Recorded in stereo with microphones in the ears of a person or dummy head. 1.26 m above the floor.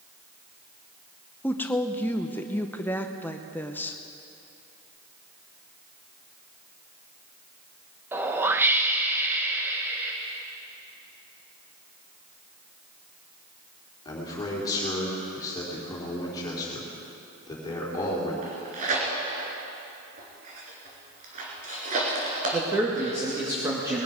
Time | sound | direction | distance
1.4 | a woman speaking | 5° left (ahead or behind) | 0.7 m
8.1 | a whoosh | 10° right (ahead or behind) | 1.1 m
14.1 | a man speaking | 25° left (ahead or behind) | 3.5 m
18.4 | tearing paper | 50° right (ahead or behind) | 3.5 m
22.5 | a man speaking | 10° right (ahead or behind) | 1.9 m